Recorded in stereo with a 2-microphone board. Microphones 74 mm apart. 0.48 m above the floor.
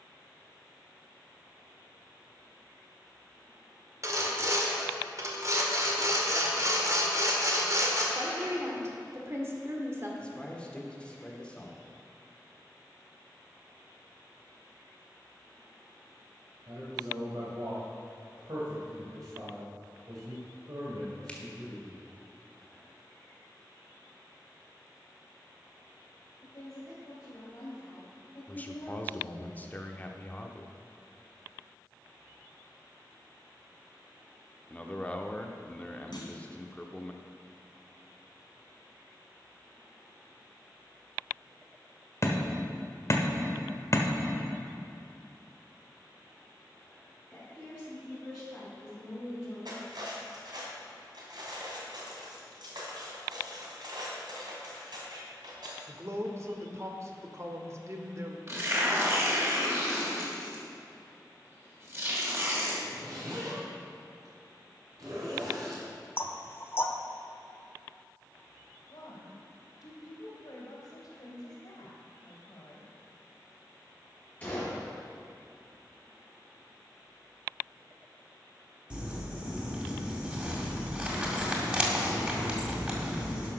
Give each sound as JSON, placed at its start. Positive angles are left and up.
{"t": 4.0, "sound": "sawing", "side_deg": -45, "distance_m": 1.5}
{"t": 8.2, "sound": "a woman speaking", "side_deg": -35, "distance_m": 1.5}
{"t": 10.2, "sound": "a man speaking", "side_deg": 15, "distance_m": 1.4}
{"t": 16.7, "sound": "a man speaking", "side_deg": -65, "distance_m": 2.0}
{"t": 21.3, "sound": "a finger snap", "side_deg": 15, "distance_m": 1.8}
{"t": 26.4, "sound": "a woman speaking", "side_deg": 45, "distance_m": 2.5}
{"t": 28.5, "sound": "a man speaking", "side_deg": 25, "distance_m": 0.8}
{"t": 34.7, "sound": "a man speaking", "side_deg": 20, "distance_m": 0.7}
{"t": 36.1, "sound": "a clunk", "side_deg": 80, "distance_m": 2.5}
{"t": 42.2, "sound": "hammering", "side_deg": 40, "distance_m": 1.4}
{"t": 47.3, "sound": "a woman speaking", "side_deg": 20, "distance_m": 3.5}
{"t": 49.6, "sound": "cutlery clinking", "side_deg": -75, "distance_m": 2.0}
{"t": 55.9, "sound": "a man speaking", "side_deg": -40, "distance_m": 1.2}
{"t": 58.5, "sound": "tearing paper", "side_deg": -35, "distance_m": 2.5}
{"t": 62.8, "sound": "a zipper", "side_deg": -60, "distance_m": 3.5}
{"t": 66.2, "sound": "knocking", "side_deg": 35, "distance_m": 0.8}
{"t": 68.9, "sound": "a woman speaking", "side_deg": 60, "distance_m": 2.5}
{"t": 74.4, "sound": "a gunshot", "side_deg": 20, "distance_m": 4.0}
{"t": 78.9, "sound": "crumpling", "side_deg": -15, "distance_m": 2.0}